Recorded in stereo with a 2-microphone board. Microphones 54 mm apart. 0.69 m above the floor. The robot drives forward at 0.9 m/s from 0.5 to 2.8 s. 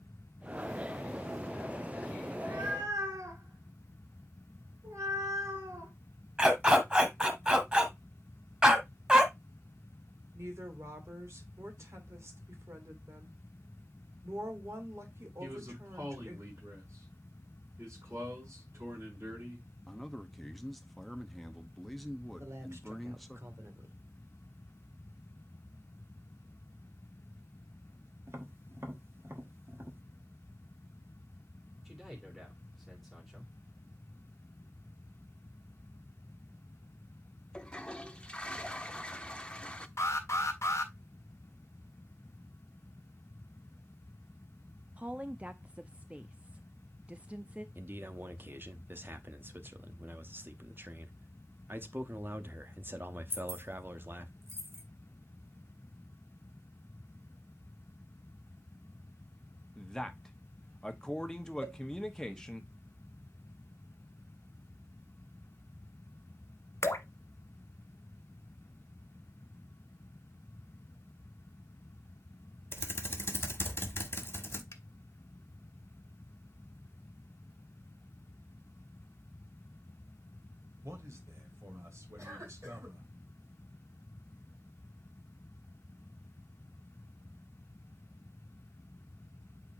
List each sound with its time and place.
2.3 s a cat meowing: 70° right (ahead or behind), 3 m; by 5.9 s 80° right, 3 m
6.4 s a dog barking: 15° right (ahead or behind), 1.6 m
10.3 s a woman speaking: 60° right (ahead or behind), 2.5 m
15.4 s a man speaking: 55° right (ahead or behind), 5.5 m
19.9 s a man speaking: centre (ahead or behind), 0.9 m
22.4 s a man speaking: 60° right (ahead or behind), 1.9 m
28.3 s tapping: 50° right (ahead or behind), 1.2 m
31.9 s a man speaking: centre (ahead or behind), 2.5 m
37.5 s a toilet flushing: 20° left (ahead or behind), 0.7 m
40.0 s an alarm: 65° left (ahead or behind), 1.9 m
45.0 s a woman speaking: 25° right (ahead or behind), 0.5 m
47.8 s a man speaking: 45° right (ahead or behind), 0.9 m
53.3 s keys jangling: 55° right (ahead or behind), 1.5 m
59.8 s a man speaking: 10° left (ahead or behind), 1.1 m
61.6 s a cowbell: 45° right (ahead or behind), 1.6 m
66.8 s dripping: 60° left (ahead or behind), 1.0 m
72.7 s typing on a keyboard: 45° left (ahead or behind), 1.6 m
74.7 s a finger snap: 70° left (ahead or behind), 1.2 m
80.8 s a man speaking: 65° right (ahead or behind), 2.5 m
82.2 s a cough: 60° right (ahead or behind), 3.5 m